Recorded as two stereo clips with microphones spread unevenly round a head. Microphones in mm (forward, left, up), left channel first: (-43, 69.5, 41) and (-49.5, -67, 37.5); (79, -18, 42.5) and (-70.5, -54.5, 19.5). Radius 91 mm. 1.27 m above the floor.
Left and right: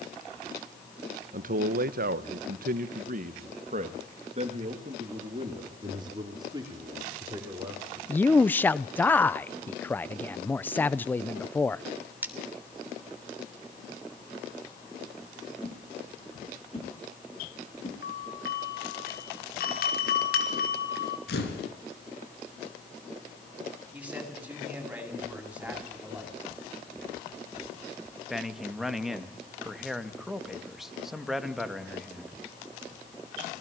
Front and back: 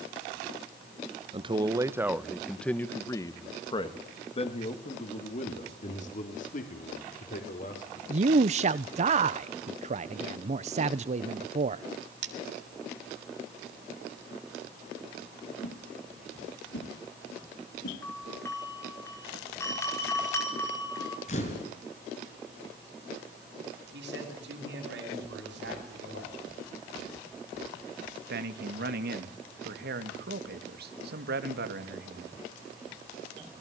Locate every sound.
1.3 s a man speaking: 115° right, 1.4 m; by 8.0 s 20° right, 5 m
8.1 s a man speaking: 165° left, 0.6 m
12.2 s cutlery clinking: 170° right, 3 m
15.6 s a whoosh: 25° left, 5.5 m
18.0 s a doorbell: 90° left, 5 m
21.3 s a camera shutter: 65° left, 4 m
23.9 s a man speaking: 175° right, 9.5 m
28.3 s a man speaking: straight behind, 2.5 m